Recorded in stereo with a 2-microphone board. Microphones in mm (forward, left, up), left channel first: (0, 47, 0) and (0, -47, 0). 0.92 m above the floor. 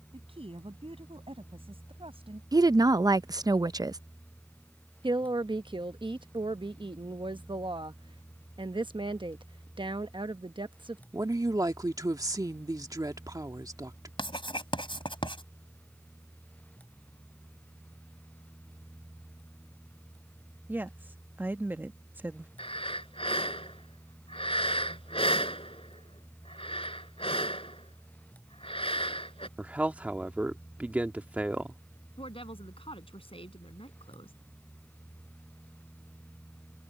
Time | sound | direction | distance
0.1 | a woman speaking | 80° right | ?
2.5 | a woman speaking | 45° right (ahead or behind) | ?
5.0 | a woman speaking | 60° right (ahead or behind) | ?
11.1 | a woman speaking | 40° right (ahead or behind) | ?
14.2 | writing | 65° left (ahead or behind) | ?
20.7 | a woman speaking | 20° right (ahead or behind) | ?
22.6 | breathing | 75° left (ahead or behind) | ?
29.6 | a man speaking | 15° right (ahead or behind) | ?
32.2 | a woman speaking | 75° left (ahead or behind) | ?